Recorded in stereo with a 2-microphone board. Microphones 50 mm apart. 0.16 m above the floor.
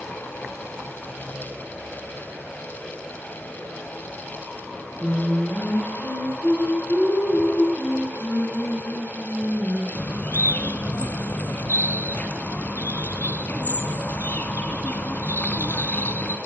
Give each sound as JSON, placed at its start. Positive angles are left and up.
{"t": 5.0, "sound": "singing", "side_deg": 10, "distance_m": 8.5}
{"t": 9.9, "sound": "a bird", "side_deg": 40, "distance_m": 1.2}